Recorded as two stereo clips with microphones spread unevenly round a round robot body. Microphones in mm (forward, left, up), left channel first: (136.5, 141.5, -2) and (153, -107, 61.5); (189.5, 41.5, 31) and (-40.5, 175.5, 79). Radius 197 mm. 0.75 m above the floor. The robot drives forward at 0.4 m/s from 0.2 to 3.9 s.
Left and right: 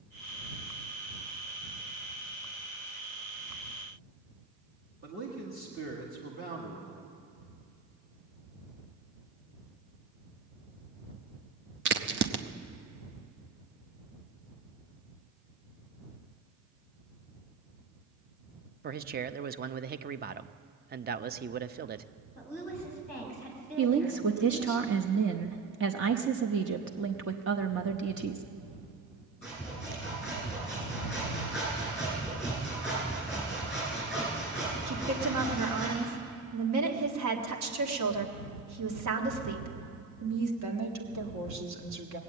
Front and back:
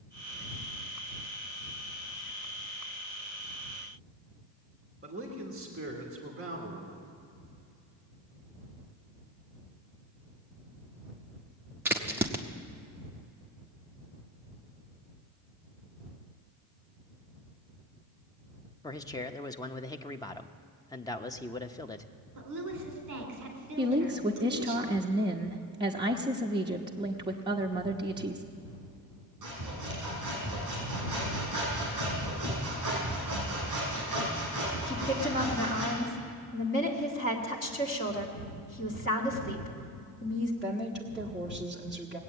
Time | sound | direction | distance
5.0 | a man speaking | 145° right | 1.5 m
11.8 | a crack | 120° right | 0.6 m
18.8 | a man speaking | 50° right | 0.5 m
22.4 | a woman speaking | straight behind | 3 m
23.8 | a woman speaking | 130° right | 0.6 m
29.4 | sawing | 175° left | 7 m
34.9 | a woman speaking | 85° right | 1.8 m
40.6 | a woman speaking | 120° right | 1.3 m